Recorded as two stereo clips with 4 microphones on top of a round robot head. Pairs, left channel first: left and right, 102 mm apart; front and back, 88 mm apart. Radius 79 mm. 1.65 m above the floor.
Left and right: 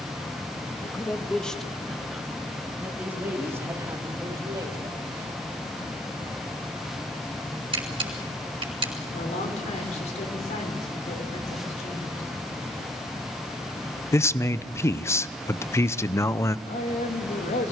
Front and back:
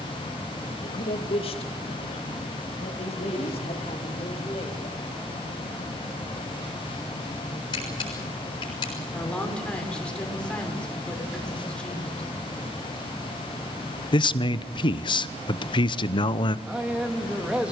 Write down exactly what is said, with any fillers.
Could have wished that the ladies had gotten their ears back. For a long time, she stood in silence before the princess's chambers. This made peace, but the peace did not last. I am dressed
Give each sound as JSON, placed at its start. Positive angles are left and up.
{"t": 0.8, "sound": "a man speaking", "azimuth_deg": 15, "distance_m": 2.0}
{"t": 7.7, "sound": "a camera shutter", "azimuth_deg": -55, "distance_m": 4.5}
{"t": 9.1, "sound": "a woman speaking", "azimuth_deg": 80, "distance_m": 6.0}
{"t": 14.1, "sound": "a man speaking", "azimuth_deg": 25, "distance_m": 0.7}
{"t": 16.7, "sound": "a man speaking", "azimuth_deg": 100, "distance_m": 2.5}